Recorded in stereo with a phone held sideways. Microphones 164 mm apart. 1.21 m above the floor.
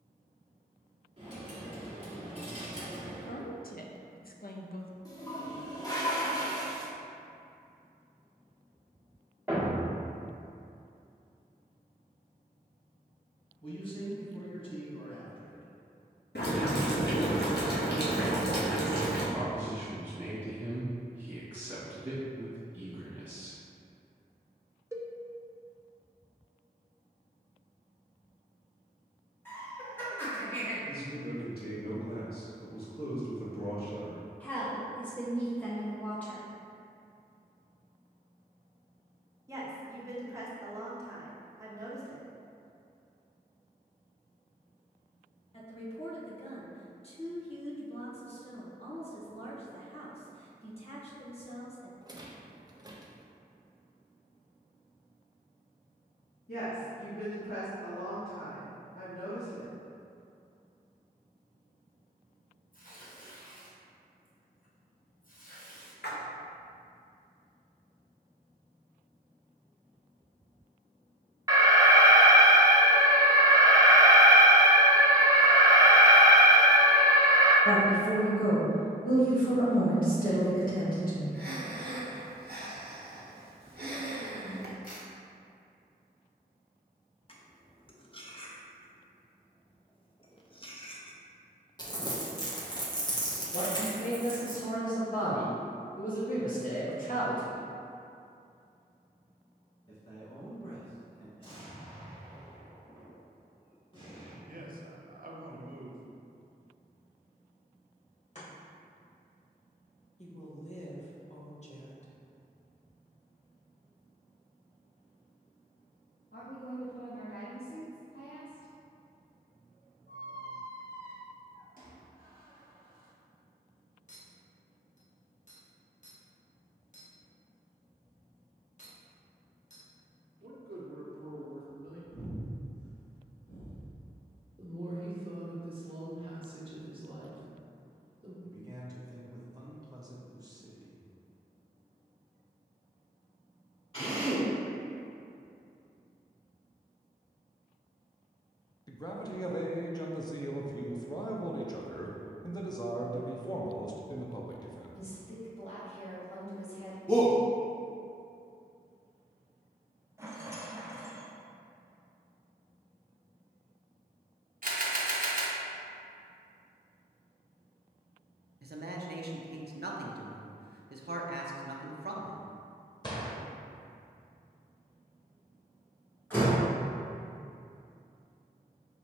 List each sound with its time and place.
1.2 s a dropped coin: 35° right (ahead or behind), 1.6 m
3.3 s a woman speaking: 65° left (ahead or behind), 0.5 m
5.0 s a toilet flushing: 20° left (ahead or behind), 0.8 m
9.5 s a thud: 10° right (ahead or behind), 1.3 m
13.6 s a man speaking: 30° left (ahead or behind), 1.3 m
16.4 s boiling: 85° left, 1.1 m
19.3 s a man speaking: 10° right (ahead or behind), 1.7 m
24.9 s a cowbell: 15° right (ahead or behind), 0.5 m
29.4 s laughter: 15° left (ahead or behind), 1.4 m
30.9 s a man speaking: 70° left (ahead or behind), 1.5 m
34.4 s a woman speaking: 10° left (ahead or behind), 0.6 m
39.5 s a woman speaking: 20° right (ahead or behind), 1.1 m
45.5 s a woman speaking: 35° left (ahead or behind), 1.1 m
52.0 s a rattle: 25° right (ahead or behind), 0.5 m
56.5 s a woman speaking: 70° left (ahead or behind), 1.2 m
62.7 s tearing paper: 55° left (ahead or behind), 1.0 m
66.0 s a splash: 80° left, 0.7 m
71.5 s an alarm: 20° right (ahead or behind), 0.7 m
77.7 s a woman speaking: 60° left (ahead or behind), 1.2 m
81.3 s breathing: 70° right (ahead or behind), 1.0 m
84.8 s a camera shutter: 55° left (ahead or behind), 1.6 m
87.3 s cutlery clinking: 35° left (ahead or behind), 0.5 m
91.8 s crumpling: 25° left (ahead or behind), 0.9 m
93.5 s a man speaking: 55° left (ahead or behind), 1.0 m
99.9 s a man speaking: 35° left (ahead or behind), 1.7 m
101.4 s an explosion: 35° left (ahead or behind), 2.0 m
104.5 s a man speaking: 60° right (ahead or behind), 0.7 m
108.3 s chopping: 45° left (ahead or behind), 1.5 m
110.2 s a woman speaking: 45° left (ahead or behind), 0.9 m
116.3 s a woman speaking: 70° left (ahead or behind), 0.7 m
120.1 s a squeak: 60° left (ahead or behind), 1.0 m
124.1 s a clink: 50° left (ahead or behind), 1.0 m
130.4 s a man speaking: 75° right (ahead or behind), 0.9 m
132.1 s breathing: 50° left (ahead or behind), 1.5 m
134.6 s a woman speaking: 30° right (ahead or behind), 1.1 m
138.4 s a man speaking: 20° right (ahead or behind), 0.9 m
143.9 s a drill: 35° left (ahead or behind), 1.8 m
148.9 s a man speaking: 25° left (ahead or behind), 0.5 m
154.9 s a woman speaking: 40° left (ahead or behind), 1.4 m
157.1 s a shout: 10° left (ahead or behind), 0.6 m
160.2 s a rattle: 15° right (ahead or behind), 0.7 m
164.6 s a camera shutter: 55° right (ahead or behind), 0.8 m
168.6 s a man speaking: 75° right (ahead or behind), 0.6 m
173.0 s a gunshot: 25° left (ahead or behind), 1.0 m
176.3 s a door slam: 10° left (ahead or behind), 1.4 m